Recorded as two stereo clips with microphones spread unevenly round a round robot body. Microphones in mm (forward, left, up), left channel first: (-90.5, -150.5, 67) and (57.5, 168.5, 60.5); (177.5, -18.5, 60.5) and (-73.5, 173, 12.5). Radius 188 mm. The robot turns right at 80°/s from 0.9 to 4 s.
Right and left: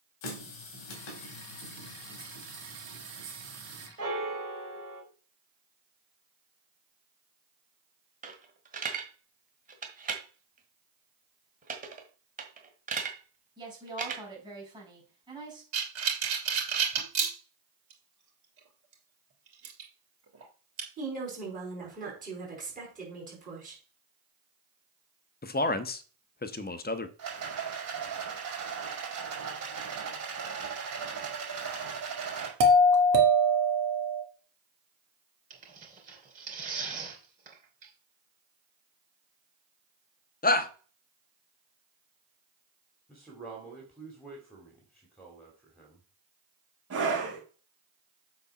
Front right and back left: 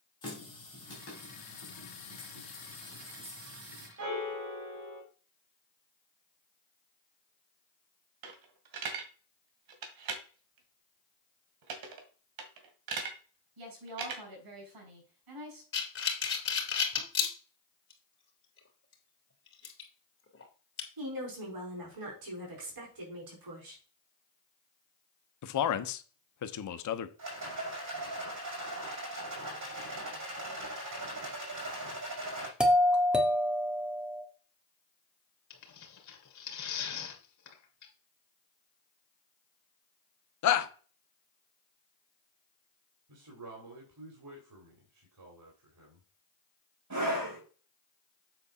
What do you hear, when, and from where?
0.2 s a running tap: 115° right, 3.5 m; by 3.9 s 120° left, 3.5 m
4.0 s a piano: 110° left, 4.5 m; by 5.0 s 115° left, 4.5 m
8.2 s a dropped coin: 135° left, 1.7 m
13.6 s a woman speaking: 145° left, 4.5 m
15.7 s breathing: 10° left, 3 m
21.0 s a woman speaking: 135° left, 5 m
25.4 s a man speaking: 55° right, 0.8 m
27.2 s a rattle: 115° left, 5.5 m
32.6 s a doorbell: 60° left, 1.8 m
35.5 s tearing paper: 5° right, 2.5 m
40.4 s a shout: 55° right, 0.8 m
43.1 s a man speaking: 160° left, 2.5 m
46.9 s a scream: 115° left, 4.5 m